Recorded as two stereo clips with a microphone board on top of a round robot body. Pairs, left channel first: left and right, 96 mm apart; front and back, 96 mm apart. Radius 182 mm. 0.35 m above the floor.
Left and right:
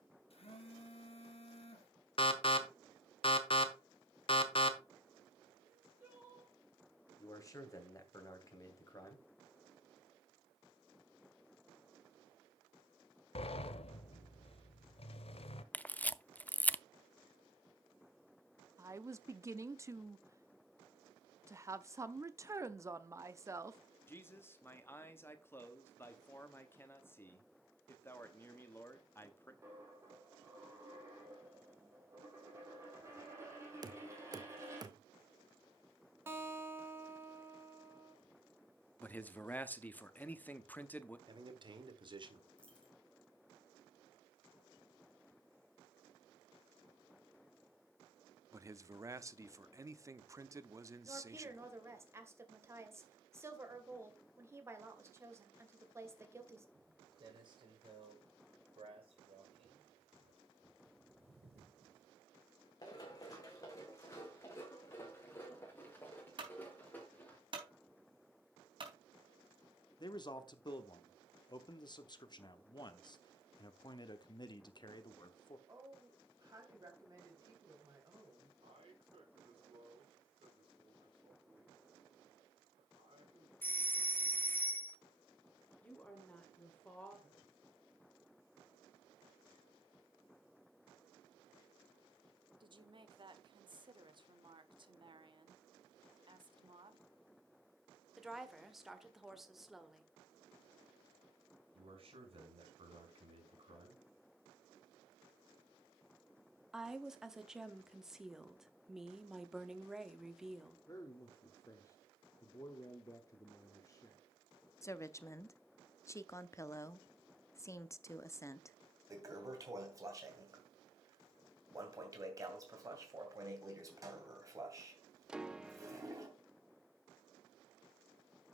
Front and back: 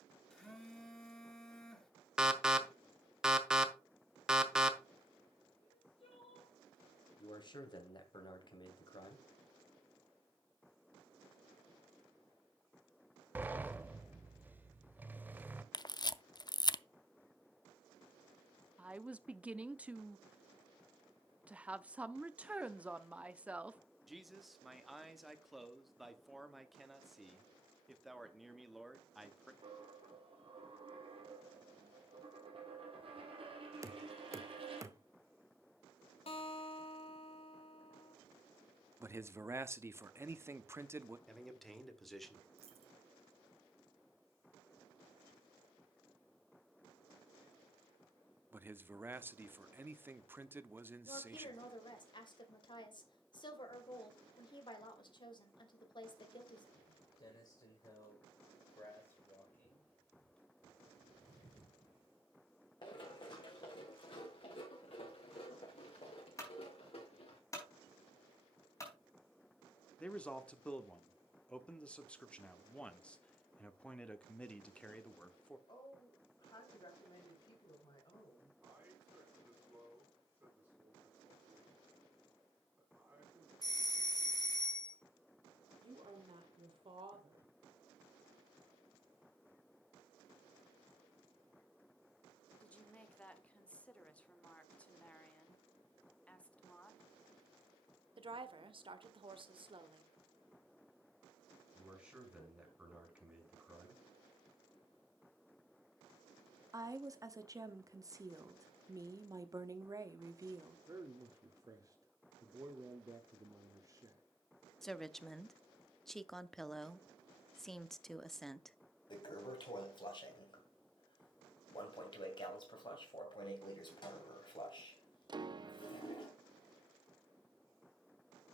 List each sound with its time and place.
0.3 s a phone buzzing: 85° left, 2.5 m
2.2 s an alarm: 95° left, 1.6 m
5.6 s crying: 20° right, 5.5 m
7.2 s a man speaking: 35° left, 2.5 m
13.3 s a sliding door: 105° left, 0.5 m
15.7 s a camera shutter: 20° left, 0.7 m
18.8 s a woman speaking: 115° right, 0.9 m
24.1 s a man speaking: 95° left, 1.5 m
29.6 s a dropped coin: 150° right, 2.5 m
33.8 s knocking: 130° right, 1.1 m
36.3 s a guitar: 25° right, 1.2 m
39.0 s a man speaking: 145° left, 1.1 m
41.3 s a man speaking: 90° right, 2.0 m
42.6 s a dropped coin: 170° left, 1.4 m
48.5 s a man speaking: 125° right, 1.0 m
51.0 s a woman speaking: 30° right, 2.5 m
56.8 s footsteps: 45° right, 5.5 m; by 62.1 s 100° right, 5.5 m
62.8 s running footsteps: 40° left, 3 m; by 67.4 s 20° left, 5 m
66.4 s a clunk: 55° right, 4.5 m
70.0 s a man speaking: 75° left, 1.1 m
75.7 s a woman speaking: 40° right, 3 m
78.6 s a man speaking: 115° right, 5.5 m
83.6 s a doorbell: 30° left, 1.7 m
85.8 s a woman speaking: 165° left, 2 m
92.6 s a woman speaking: 75° right, 1.7 m
98.2 s a woman speaking: 175° right, 1.6 m
101.7 s a man speaking: 100° right, 5.5 m
106.7 s a woman speaking: 170° right, 1.5 m
110.9 s a man speaking: 135° left, 1.5 m
114.8 s a woman speaking: 85° left, 0.9 m
119.1 s a toilet flushing: 35° right, 2.5 m
125.3 s a piano: 170° right, 0.7 m